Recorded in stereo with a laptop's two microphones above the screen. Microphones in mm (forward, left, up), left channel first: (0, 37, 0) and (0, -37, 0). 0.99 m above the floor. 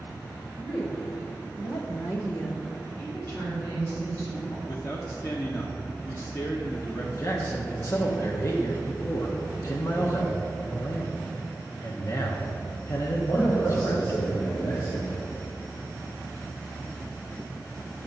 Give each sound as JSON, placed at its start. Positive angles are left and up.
{"t": 0.5, "sound": "a woman speaking", "side_deg": 85, "distance_m": 3.0}
{"t": 3.0, "sound": "a woman speaking", "side_deg": 45, "distance_m": 3.0}
{"t": 4.7, "sound": "a man speaking", "side_deg": 40, "distance_m": 0.8}
{"t": 7.2, "sound": "a man speaking", "side_deg": 40, "distance_m": 0.9}
{"t": 13.3, "sound": "a man speaking", "side_deg": 75, "distance_m": 1.5}